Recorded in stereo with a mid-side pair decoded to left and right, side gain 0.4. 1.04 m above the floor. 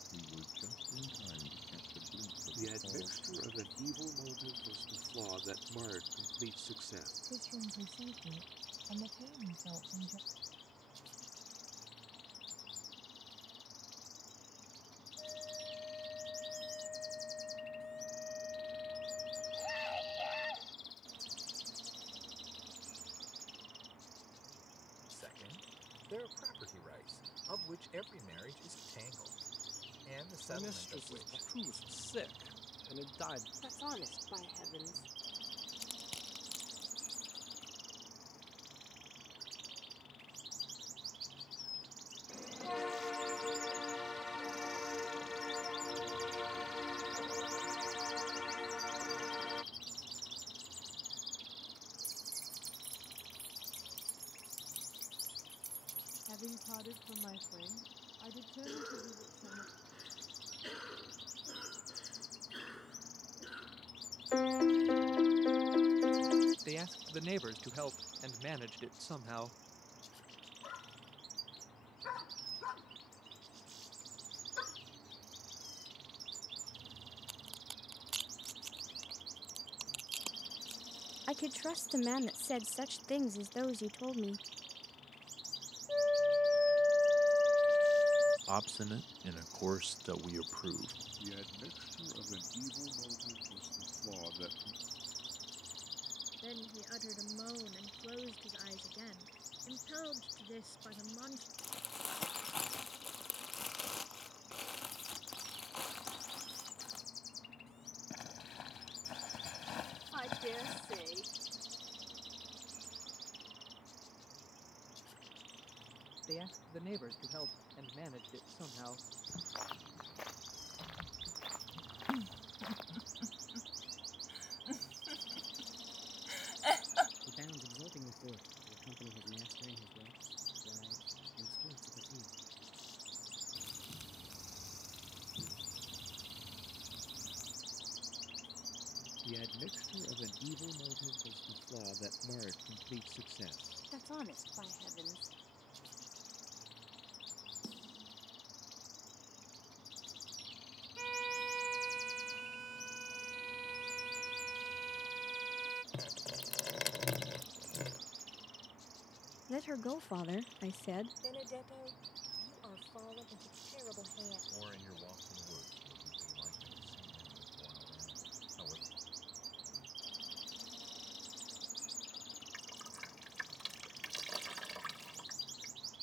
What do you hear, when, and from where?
0.1 s a man speaking: 60° left
2.5 s a man speaking: 70° right
7.2 s a woman speaking: 55° right
15.2 s a flute: 30° left
19.5 s a scream: 15° left
25.1 s a man speaking: 20° right
30.5 s a man speaking: 35° left
33.6 s a woman speaking: 35° left
35.8 s crushing: 5° left
42.3 s a bell: 20° left
52.0 s keys jangling: 20° right
56.3 s a woman speaking: 50° left
58.6 s a cough: 5° left
64.3 s a piano: 35° left
66.7 s a man speaking: 30° right
70.6 s a dog barking: 65° left
77.3 s a crack: 40° right
81.3 s a woman speaking: 10° left
85.9 s a flute: 15° left
88.5 s a man speaking: 50° right
91.2 s a man speaking: 5° right
96.4 s a woman speaking: 5° left
101.6 s crumpling: 25° left
108.1 s a zipper: 65° left
110.1 s a woman speaking: 15° right
116.3 s a man speaking: 10° right
119.3 s footsteps: 30° left
122.1 s a giggle: 10° left
127.3 s a man speaking: 30° left
133.6 s a thud: 5° right
139.2 s a man speaking: 65° left
143.9 s a woman speaking: 40° left
147.6 s a snare drum: 25° right
151.0 s a violin: 45° right
155.9 s dripping: 40° left
159.5 s a woman speaking: 40° left
161.2 s a woman speaking: 20° left
164.5 s a man speaking: 15° left
172.5 s dripping: 15° right